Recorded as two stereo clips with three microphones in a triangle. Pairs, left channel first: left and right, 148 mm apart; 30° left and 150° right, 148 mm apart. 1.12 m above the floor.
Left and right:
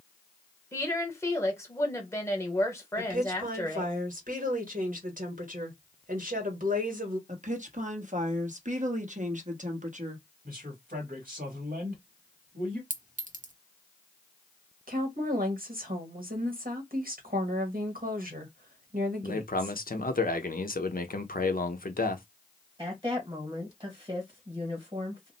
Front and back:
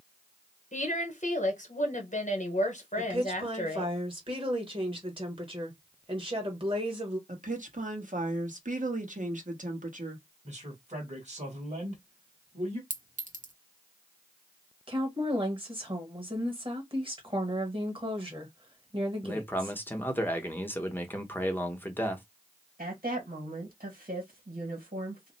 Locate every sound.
0.7 s a woman speaking: 25° left, 1.0 m
3.0 s a woman speaking: 100° right, 1.3 m
7.3 s a woman speaking: 120° right, 0.9 m
10.4 s a man speaking: 105° right, 1.3 m
12.9 s a clink: 120° right, 0.8 m
14.9 s a woman speaking: 95° right, 1.4 m
19.2 s a man speaking: 105° left, 0.7 m
22.8 s a woman speaking: 150° right, 1.5 m